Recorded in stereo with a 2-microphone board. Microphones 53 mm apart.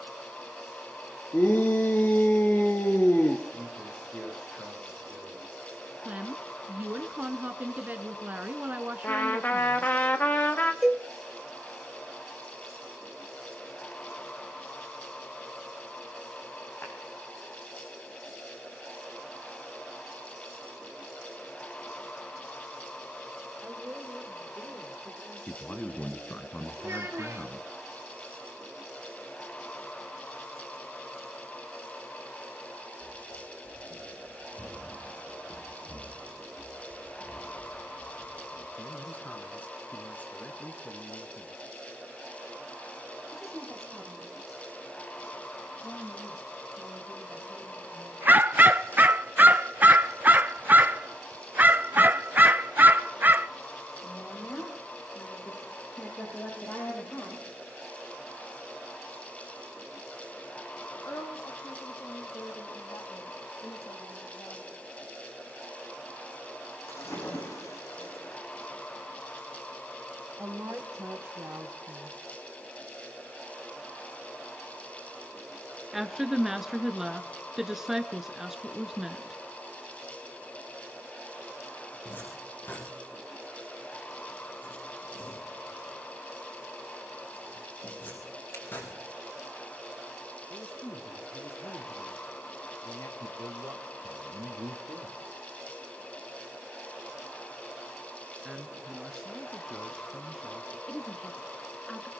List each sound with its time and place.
1.3 s a shout: 35° left (ahead or behind), 1.5 m
3.5 s a man speaking: 20° left (ahead or behind), 9.5 m
6.0 s a woman speaking: 30° right (ahead or behind), 1.4 m
9.0 s a trumpet: 35° left (ahead or behind), 1.8 m
10.8 s a cowbell: centre (ahead or behind), 2.5 m
16.8 s a clap: 45° left (ahead or behind), 5.5 m
23.6 s a woman speaking: 30° right (ahead or behind), 4 m
25.5 s a man speaking: 30° left (ahead or behind), 1.1 m
26.8 s a child speaking: 60° right (ahead or behind), 2.5 m
33.0 s running footsteps: 85° left, 6 m; by 38.7 s 20° left (ahead or behind), 5 m
38.8 s a man speaking: 25° left (ahead or behind), 1.9 m
43.3 s a woman speaking: 5° right (ahead or behind), 4.5 m
45.8 s a woman speaking: 15° right (ahead or behind), 5.5 m
48.2 s a dog barking: 40° right (ahead or behind), 0.6 m
54.0 s a woman speaking: 35° left (ahead or behind), 7 m
61.0 s a woman speaking: 75° left (ahead or behind), 5.5 m
66.9 s a splash: 75° left (ahead or behind), 7.5 m
70.4 s a woman speaking: 50° right (ahead or behind), 4 m
75.9 s a woman speaking: 10° right (ahead or behind), 1.4 m
81.9 s a cupboard door: 40° left (ahead or behind), 6 m
88.5 s a finger snap: 65° left (ahead or behind), 4 m
90.5 s a man speaking: 60° left (ahead or behind), 3 m
93.2 s a man speaking: 55° right (ahead or behind), 3 m
98.5 s a man speaking: 15° right (ahead or behind), 1.6 m
100.9 s a woman speaking: 10° left (ahead or behind), 1.2 m